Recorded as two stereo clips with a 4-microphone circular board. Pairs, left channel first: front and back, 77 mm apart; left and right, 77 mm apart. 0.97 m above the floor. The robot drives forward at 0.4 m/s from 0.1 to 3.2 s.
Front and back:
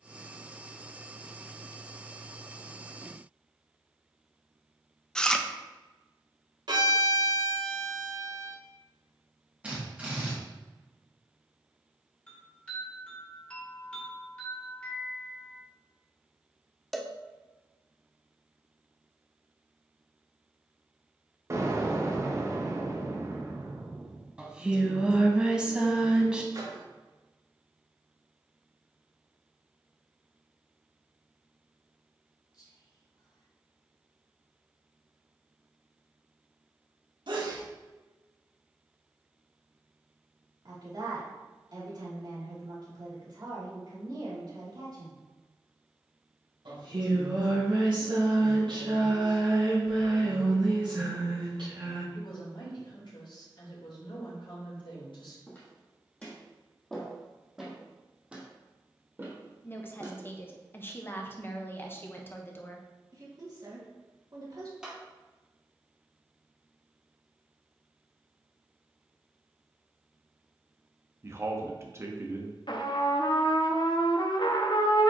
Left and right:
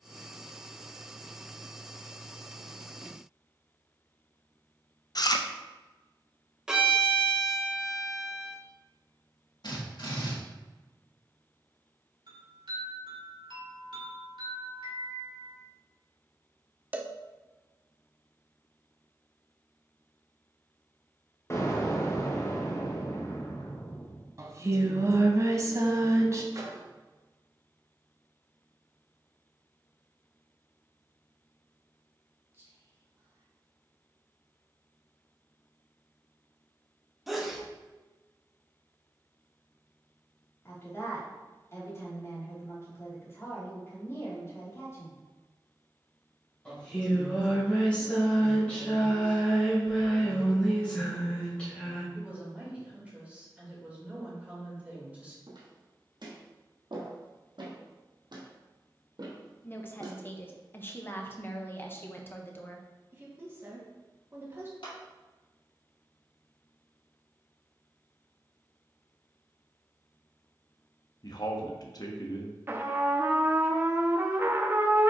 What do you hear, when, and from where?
5.2 s chewing: 80° left, 0.5 m
6.7 s a violin: 165° right, 1.1 m
9.6 s a drill: 110° left, 2 m
12.3 s a chime: 75° right, 3 m
16.9 s a cowbell: 80° right, 0.5 m
21.5 s an explosion: 140° left, 1.0 m
24.4 s singing: 105° right, 1.0 m
26.5 s a microwave: 135° right, 1.1 m
32.5 s whispering: 30° right, 2.5 m
37.3 s a sneeze: 175° right, 1.6 m
40.6 s a woman speaking: 145° left, 2.5 m
46.6 s singing: 170° left, 3.5 m
52.1 s a woman speaking: 15° right, 3.5 m
55.5 s footsteps: 65° right, 2.5 m; by 60.2 s 130° right, 2.5 m
59.6 s a woman speaking: 50° left, 1.0 m
63.1 s a woman speaking: 145° right, 1.8 m
64.8 s a clap: 100° left, 2.5 m
71.2 s a man speaking: 125° left, 1.2 m
72.7 s a trumpet: 25° right, 0.7 m